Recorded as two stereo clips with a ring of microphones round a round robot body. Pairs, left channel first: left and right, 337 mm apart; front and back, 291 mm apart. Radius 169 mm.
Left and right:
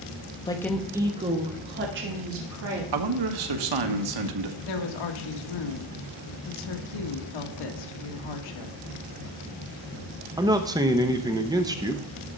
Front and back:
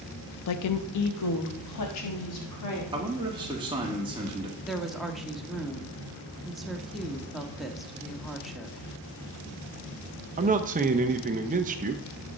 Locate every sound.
0.5 s a woman speaking: 15° left, 0.8 m; by 2.8 s 45° right, 1.8 m
2.9 s a man speaking: 105° right, 1.2 m
4.7 s a woman speaking: 90° left, 1.6 m
10.4 s a man speaking: 155° right, 0.6 m